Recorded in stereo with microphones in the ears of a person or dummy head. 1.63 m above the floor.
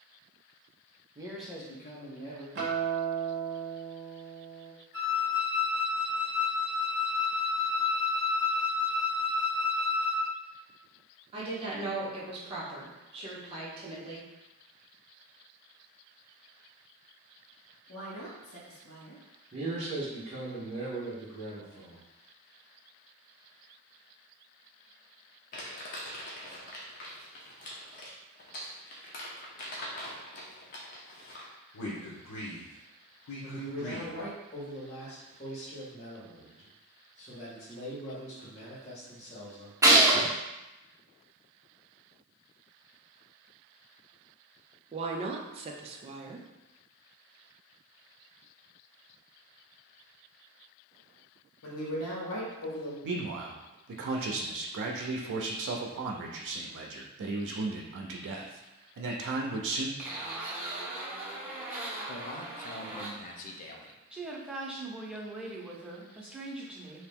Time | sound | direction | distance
1.1 | a man speaking | 25° right (ahead or behind) | 0.8 m
2.5 | a guitar | 45° right (ahead or behind) | 0.9 m
4.9 | a flute | 50° right (ahead or behind) | 1.5 m
11.3 | a woman speaking | 30° right (ahead or behind) | 1.1 m
17.9 | a woman speaking | 80° left | 1.7 m
19.5 | a man speaking | 35° right (ahead or behind) | 1.1 m
25.5 | crumpling | 35° left (ahead or behind) | 0.6 m
31.7 | a man speaking | 75° left (ahead or behind) | 0.7 m
33.4 | a man speaking | 30° left (ahead or behind) | 1.7 m
39.8 | a gunshot | 15° right (ahead or behind) | 0.6 m
44.9 | a woman speaking | 35° right (ahead or behind) | 0.6 m
51.6 | a man speaking | 80° left | 1.2 m
53.0 | a man speaking | 60° right (ahead or behind) | 0.6 m
60.0 | a zipper | 10° right (ahead or behind) | 0.7 m
62.1 | a man speaking | 40° left (ahead or behind) | 0.6 m
64.1 | a woman speaking | centre (ahead or behind) | 0.6 m